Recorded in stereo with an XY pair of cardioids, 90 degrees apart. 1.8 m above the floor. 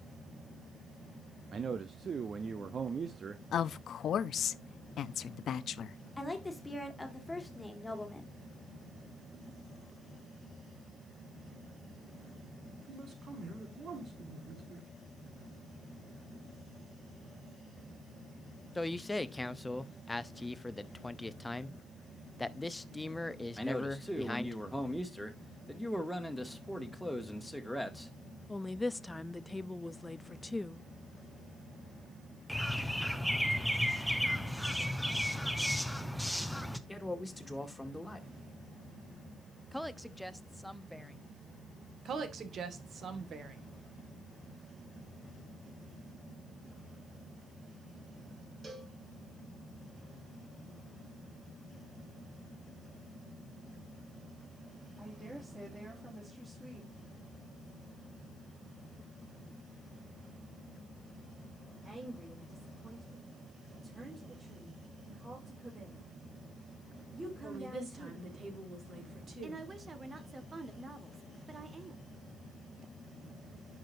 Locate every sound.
1.5 s a man speaking: 45° right, 0.7 m
3.5 s a woman speaking: 70° left, 0.6 m
6.2 s a woman speaking: 15° left, 1.9 m
12.9 s a man speaking: 60° right, 6.5 m
18.8 s a man speaking: 20° left, 0.8 m
23.6 s a man speaking: straight ahead, 1.9 m
28.5 s a woman speaking: 15° left, 0.5 m
32.5 s a bird: straight ahead, 0.9 m
36.9 s a man speaking: 15° left, 2 m
39.7 s a woman speaking: straight ahead, 0.9 m
42.0 s a woman speaking: 60° right, 2.0 m
48.6 s a cowbell: 40° right, 5.5 m
55.0 s a woman speaking: 15° right, 3.5 m
61.9 s a woman speaking: 35° right, 3.5 m
67.4 s a woman speaking: 55° right, 4 m
69.4 s a woman speaking: 35° right, 1.7 m